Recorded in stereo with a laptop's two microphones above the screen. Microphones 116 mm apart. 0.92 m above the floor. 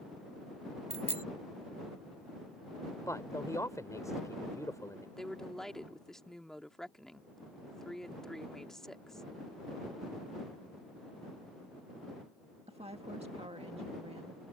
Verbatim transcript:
But, though he often makes his people beautiful in it. They were delighted with this new mode of reckoning. Three and three made six. A five horsepower engine ran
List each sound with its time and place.
0.9 s a bicycle bell: 65° right (ahead or behind)
3.1 s a man speaking: 30° left (ahead or behind)
5.2 s a woman speaking: 5° left (ahead or behind)
12.7 s a woman speaking: 60° right (ahead or behind)